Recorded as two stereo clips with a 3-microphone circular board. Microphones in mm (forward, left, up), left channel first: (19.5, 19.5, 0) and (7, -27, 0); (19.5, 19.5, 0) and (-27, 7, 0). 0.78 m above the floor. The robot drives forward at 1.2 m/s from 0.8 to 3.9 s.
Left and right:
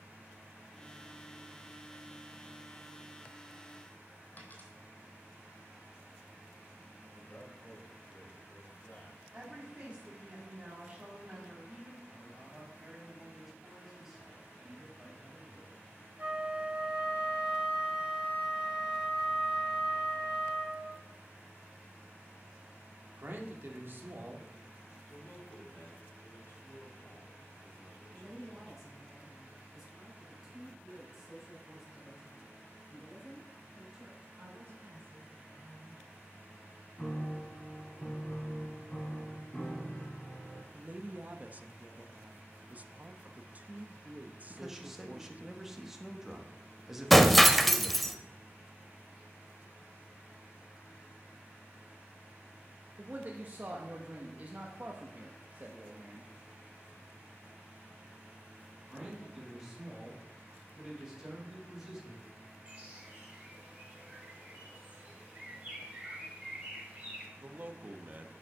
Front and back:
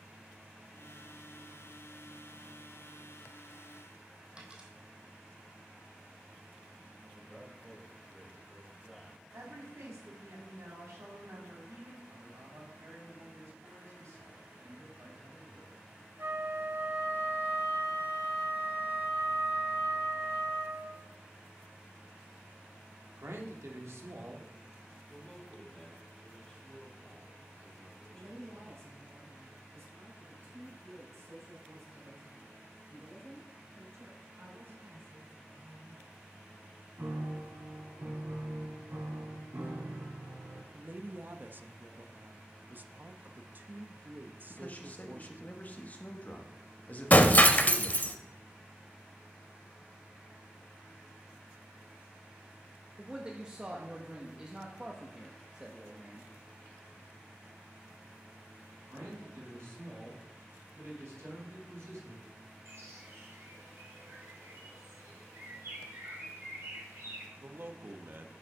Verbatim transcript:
Every face that we have now shall remember he Granny did it small. Many lives is often two good social responsibilities. Religion and church are responsible. Lady Abbess in Bethlehem was part of the two great social because she said she could never see Snowdrop as if it was The wood that you saw in your dream is not far from here, said the old man. Granted, it is small, but it is terribly resistant. The local met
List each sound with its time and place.
4.4 s a dropped coin: 125° left, 2 m
7.0 s a man speaking: 110° left, 3 m
9.3 s a woman speaking: 175° right, 4 m
12.1 s a man speaking: 175° left, 5 m
16.2 s a flute: 155° right, 1.1 m
23.2 s a man speaking: 145° right, 1.5 m
25.1 s a man speaking: 95° left, 2.5 m
28.1 s a woman speaking: 170° left, 3.5 m
34.4 s a woman speaking: 130° right, 3 m
37.0 s a piano: 155° left, 1.6 m
40.7 s a woman speaking: 145° right, 0.6 m
44.5 s a man speaking: 25° right, 1.1 m
47.1 s breaking glass: 10° right, 0.6 m
53.0 s a man speaking: 105° right, 1.0 m
58.9 s a man speaking: 175° left, 5 m
62.6 s a bird: 165° right, 3.5 m
67.4 s a man speaking: 145° right, 0.7 m